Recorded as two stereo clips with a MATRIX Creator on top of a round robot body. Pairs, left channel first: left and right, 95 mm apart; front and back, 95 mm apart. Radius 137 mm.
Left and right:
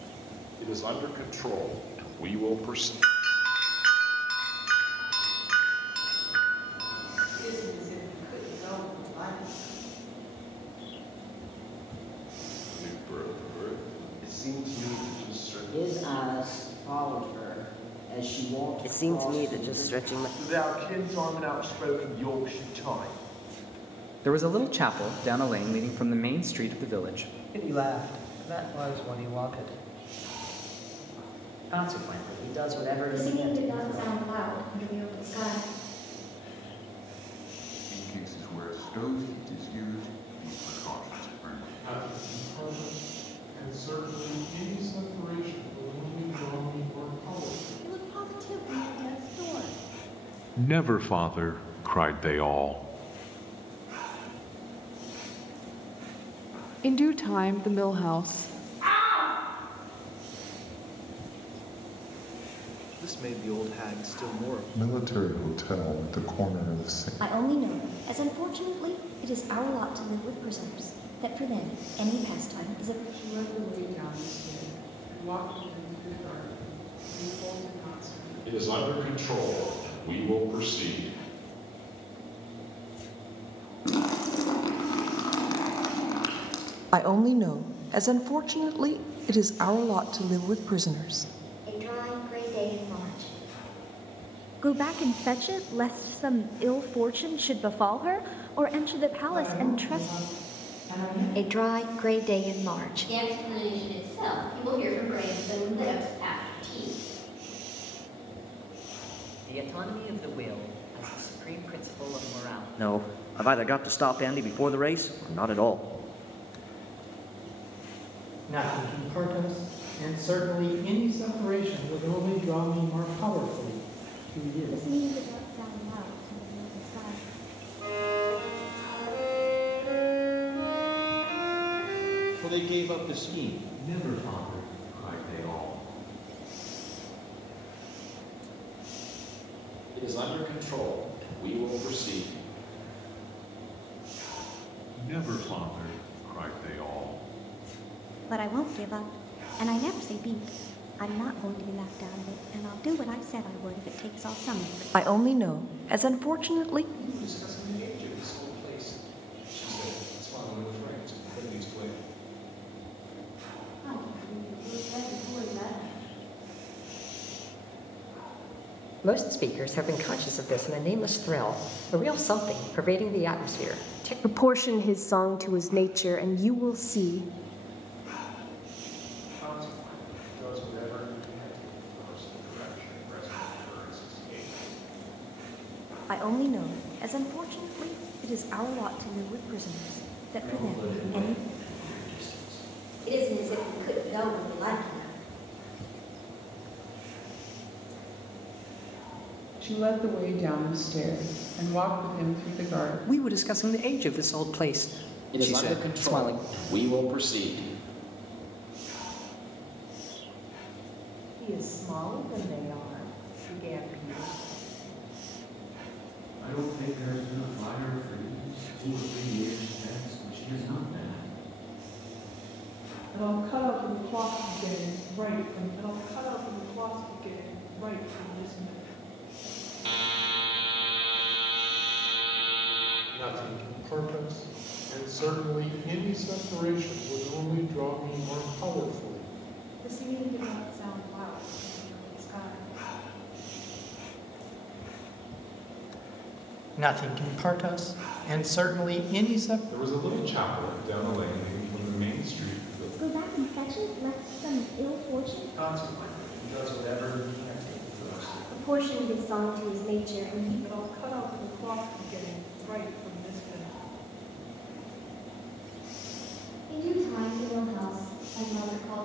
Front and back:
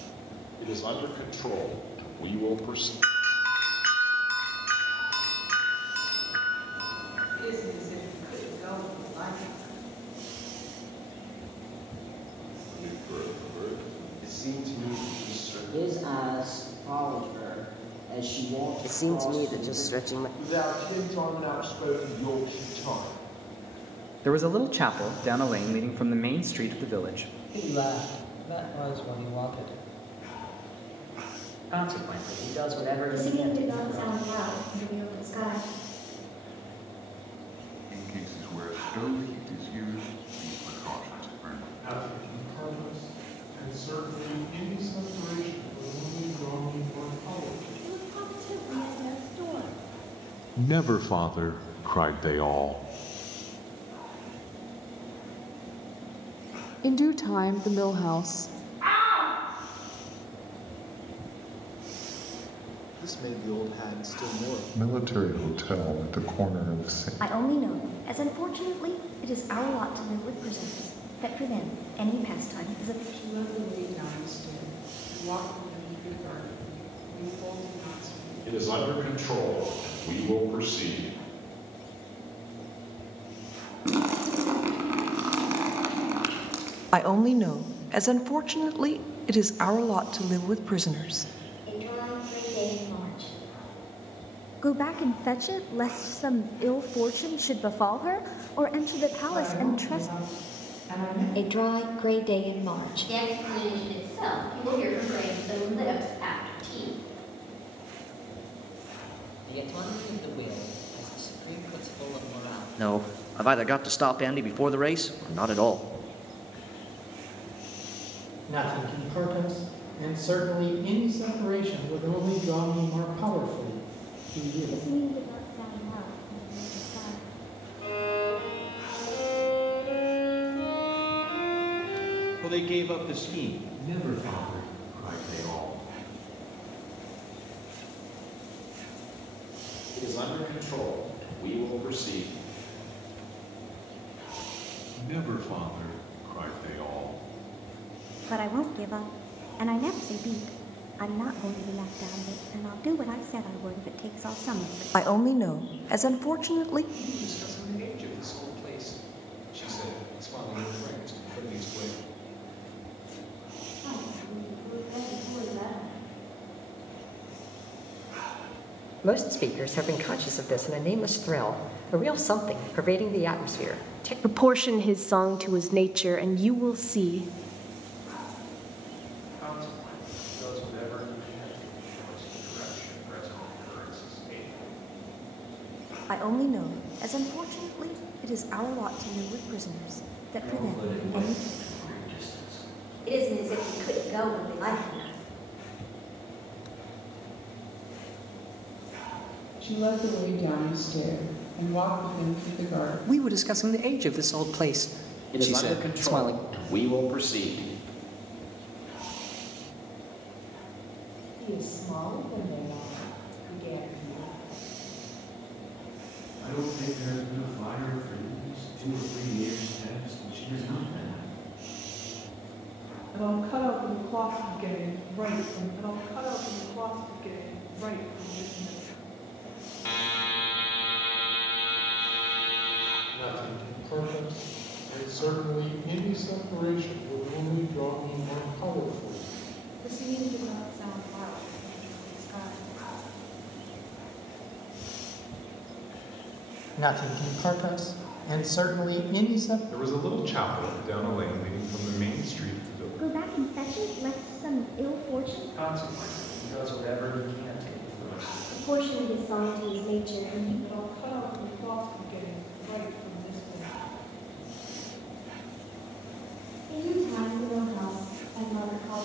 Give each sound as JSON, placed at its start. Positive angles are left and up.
{"t": 0.6, "sound": "a man speaking", "azimuth_deg": -45, "distance_m": 1.7}
{"t": 3.0, "sound": "a doorbell", "azimuth_deg": -155, "distance_m": 1.6}
{"t": 7.4, "sound": "a woman speaking", "azimuth_deg": -150, "distance_m": 6.0}
{"t": 12.7, "sound": "a man speaking", "azimuth_deg": 165, "distance_m": 1.9}
{"t": 14.2, "sound": "a man speaking", "azimuth_deg": -165, "distance_m": 3.0}
{"t": 15.7, "sound": "a man speaking", "azimuth_deg": 165, "distance_m": 1.4}
{"t": 18.8, "sound": "a man speaking", "azimuth_deg": 30, "distance_m": 0.6}
{"t": 20.4, "sound": "a man speaking", "azimuth_deg": -20, "distance_m": 2.0}
{"t": 24.2, "sound": "a man speaking", "azimuth_deg": -130, "distance_m": 0.9}
{"t": 27.5, "sound": "a man speaking", "azimuth_deg": -20, "distance_m": 1.8}
{"t": 31.7, "sound": "a man speaking", "azimuth_deg": -140, "distance_m": 2.0}
{"t": 33.1, "sound": "a woman speaking", "azimuth_deg": 180, "distance_m": 3.0}
{"t": 37.9, "sound": "a man speaking", "azimuth_deg": 125, "distance_m": 1.5}
{"t": 41.8, "sound": "a man speaking", "azimuth_deg": -145, "distance_m": 6.5}
{"t": 47.8, "sound": "a woman speaking", "azimuth_deg": 180, "distance_m": 2.5}
{"t": 50.6, "sound": "a man speaking", "azimuth_deg": 15, "distance_m": 0.6}
{"t": 56.8, "sound": "a woman speaking", "azimuth_deg": 20, "distance_m": 0.6}
{"t": 58.8, "sound": "a shout", "azimuth_deg": -130, "distance_m": 4.5}
{"t": 63.0, "sound": "a man speaking", "azimuth_deg": -15, "distance_m": 1.1}
{"t": 64.8, "sound": "a man speaking", "azimuth_deg": 125, "distance_m": 1.3}
{"t": 67.2, "sound": "a woman speaking", "azimuth_deg": -70, "distance_m": 1.5}
{"t": 73.1, "sound": "a woman speaking", "azimuth_deg": -155, "distance_m": 2.5}
{"t": 78.5, "sound": "a man speaking", "azimuth_deg": -110, "distance_m": 3.0}
{"t": 83.8, "sound": "a splash", "azimuth_deg": 130, "distance_m": 1.7}
{"t": 86.9, "sound": "a woman speaking", "azimuth_deg": -100, "distance_m": 0.6}
{"t": 91.7, "sound": "a woman speaking", "azimuth_deg": -35, "distance_m": 3.0}
{"t": 94.6, "sound": "a woman speaking", "azimuth_deg": -35, "distance_m": 0.6}
{"t": 99.3, "sound": "a woman speaking", "azimuth_deg": -95, "distance_m": 5.5}
{"t": 101.3, "sound": "a woman speaking", "azimuth_deg": 5, "distance_m": 0.9}
{"t": 103.1, "sound": "a woman speaking", "azimuth_deg": -95, "distance_m": 6.0}
{"t": 109.4, "sound": "a man speaking", "azimuth_deg": -25, "distance_m": 1.8}
{"t": 112.8, "sound": "a man speaking", "azimuth_deg": 80, "distance_m": 0.6}
{"t": 118.5, "sound": "a man speaking", "azimuth_deg": -165, "distance_m": 1.6}
{"t": 124.7, "sound": "a woman speaking", "azimuth_deg": -55, "distance_m": 1.2}
{"t": 127.8, "sound": "a violin", "azimuth_deg": -40, "distance_m": 1.2}
{"t": 132.4, "sound": "a man speaking", "azimuth_deg": -75, "distance_m": 1.4}
{"t": 133.8, "sound": "a man speaking", "azimuth_deg": 170, "distance_m": 2.5}
{"t": 139.9, "sound": "a man speaking", "azimuth_deg": -60, "distance_m": 3.0}
{"t": 144.9, "sound": "a man speaking", "azimuth_deg": -170, "distance_m": 1.6}
{"t": 148.3, "sound": "a woman speaking", "azimuth_deg": 165, "distance_m": 0.8}
{"t": 154.9, "sound": "a woman speaking", "azimuth_deg": -30, "distance_m": 0.6}
{"t": 156.9, "sound": "a man speaking", "azimuth_deg": -90, "distance_m": 3.0}
{"t": 163.8, "sound": "a woman speaking", "azimuth_deg": -175, "distance_m": 2.0}
{"t": 169.0, "sound": "a man speaking", "azimuth_deg": 50, "distance_m": 0.9}
{"t": 174.2, "sound": "a woman speaking", "azimuth_deg": 105, "distance_m": 0.5}
{"t": 179.4, "sound": "a man speaking", "azimuth_deg": -90, "distance_m": 4.5}
{"t": 186.1, "sound": "a woman speaking", "azimuth_deg": -145, "distance_m": 1.0}
{"t": 190.4, "sound": "a man speaking", "azimuth_deg": -125, "distance_m": 7.0}
{"t": 193.1, "sound": "a woman speaking", "azimuth_deg": -100, "distance_m": 3.5}
{"t": 199.6, "sound": "a woman speaking", "azimuth_deg": -10, "distance_m": 1.3}
{"t": 203.1, "sound": "a man speaking", "azimuth_deg": 145, "distance_m": 0.8}
{"t": 205.3, "sound": "a man speaking", "azimuth_deg": -65, "distance_m": 1.7}
{"t": 211.4, "sound": "a woman speaking", "azimuth_deg": -25, "distance_m": 1.7}
{"t": 216.4, "sound": "a man speaking", "azimuth_deg": -125, "distance_m": 5.5}
{"t": 223.1, "sound": "a woman speaking", "azimuth_deg": -115, "distance_m": 1.8}
{"t": 225.8, "sound": "a woman speaking", "azimuth_deg": -110, "distance_m": 2.0}
{"t": 229.8, "sound": "a buzzer", "azimuth_deg": -65, "distance_m": 1.2}
{"t": 233.1, "sound": "a man speaking", "azimuth_deg": -40, "distance_m": 2.5}
{"t": 239.8, "sound": "a woman speaking", "azimuth_deg": -150, "distance_m": 3.0}
{"t": 246.8, "sound": "a man speaking", "azimuth_deg": 0, "distance_m": 1.4}
{"t": 249.7, "sound": "a man speaking", "azimuth_deg": -90, "distance_m": 2.5}
{"t": 253.0, "sound": "a woman speaking", "azimuth_deg": -110, "distance_m": 1.2}
{"t": 255.6, "sound": "a man speaking", "azimuth_deg": -95, "distance_m": 5.0}
{"t": 258.5, "sound": "a woman speaking", "azimuth_deg": -35, "distance_m": 1.8}
{"t": 260.6, "sound": "a woman speaking", "azimuth_deg": -30, "distance_m": 2.0}
{"t": 266.7, "sound": "a woman speaking", "azimuth_deg": -140, "distance_m": 4.0}